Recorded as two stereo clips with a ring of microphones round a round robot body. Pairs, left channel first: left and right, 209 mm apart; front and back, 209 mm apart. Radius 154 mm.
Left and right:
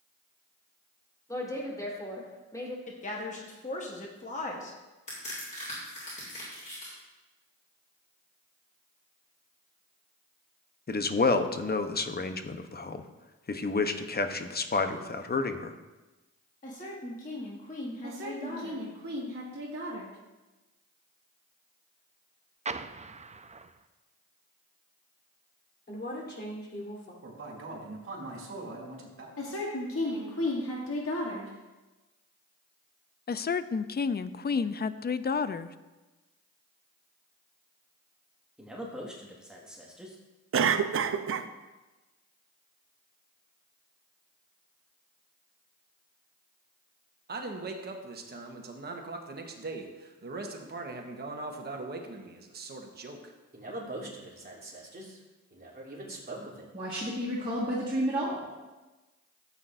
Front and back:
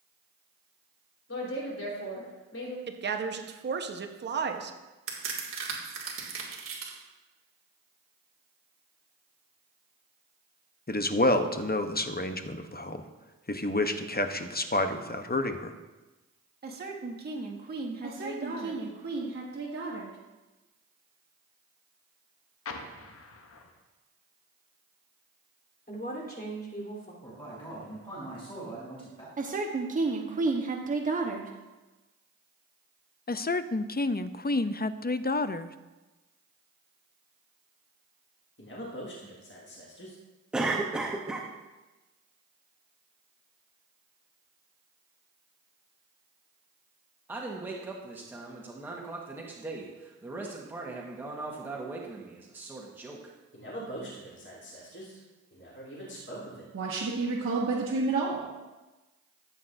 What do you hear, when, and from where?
1.3 s a woman speaking: 15° left, 3.5 m
2.9 s a woman speaking: 150° left, 1.0 m
5.1 s a crack: 155° left, 2 m
10.9 s a man speaking: 45° left, 0.9 m
16.6 s a woman speaking: 145° left, 1.8 m
18.0 s a woman speaking: 135° right, 1.1 m
22.6 s an explosion: 25° right, 0.6 m
25.9 s a woman speaking: 50° left, 3.5 m
27.2 s a man speaking: 70° right, 2.5 m
29.4 s a woman speaking: 125° left, 1.1 m
33.3 s a woman speaking: 45° left, 0.5 m
38.6 s a man speaking: 5° right, 1.6 m
40.5 s a cough: 95° right, 0.6 m
47.3 s a man speaking: 100° right, 1.1 m
53.5 s a man speaking: 45° right, 3 m
56.7 s a woman speaking: 160° right, 1.4 m